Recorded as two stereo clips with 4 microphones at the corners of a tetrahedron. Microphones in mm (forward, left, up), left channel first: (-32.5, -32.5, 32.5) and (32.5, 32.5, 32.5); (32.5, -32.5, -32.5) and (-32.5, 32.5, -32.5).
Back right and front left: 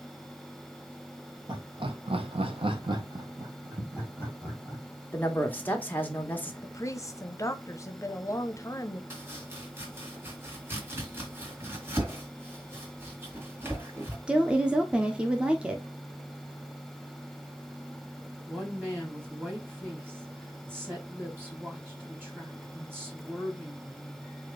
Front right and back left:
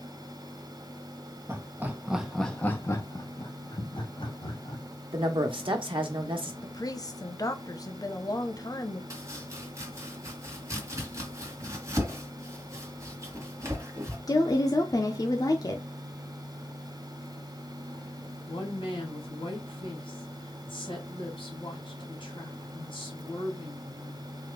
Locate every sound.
1.5 s laughter: 75° left, 1.0 m; by 4.8 s 30° right, 1.5 m
5.1 s a woman speaking: 155° left, 1.0 m
6.6 s a woman speaking: 85° right, 0.6 m
9.1 s chopping: 95° left, 1.3 m
14.3 s a woman speaking: 30° right, 0.6 m
18.5 s a woman speaking: 20° right, 2.5 m